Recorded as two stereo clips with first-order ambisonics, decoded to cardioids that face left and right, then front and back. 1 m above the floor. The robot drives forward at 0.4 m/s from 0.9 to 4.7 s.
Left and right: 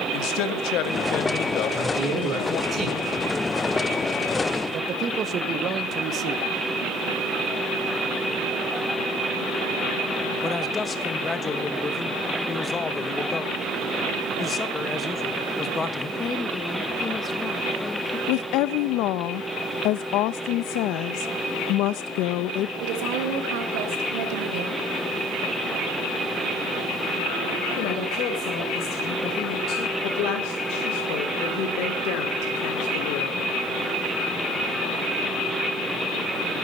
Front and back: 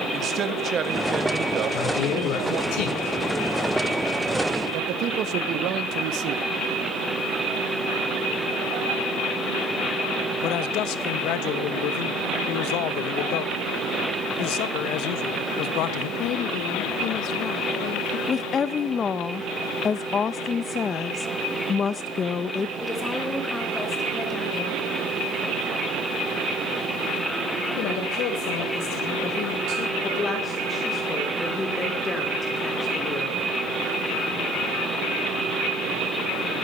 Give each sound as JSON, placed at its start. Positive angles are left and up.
{"t": 0.1, "sound": "a man speaking", "azimuth_deg": 120, "distance_m": 2.0}
{"t": 1.7, "sound": "a man speaking", "azimuth_deg": -25, "distance_m": 10.0}
{"t": 4.7, "sound": "a man speaking", "azimuth_deg": -145, "distance_m": 1.3}
{"t": 10.4, "sound": "a man speaking", "azimuth_deg": 20, "distance_m": 1.4}
{"t": 16.2, "sound": "a woman speaking", "azimuth_deg": 20, "distance_m": 0.9}
{"t": 18.3, "sound": "a woman speaking", "azimuth_deg": 65, "distance_m": 0.6}
{"t": 22.8, "sound": "a woman speaking", "azimuth_deg": -85, "distance_m": 3.5}
{"t": 27.8, "sound": "a woman speaking", "azimuth_deg": 45, "distance_m": 3.5}
{"t": 30.0, "sound": "a woman speaking", "azimuth_deg": 75, "distance_m": 3.0}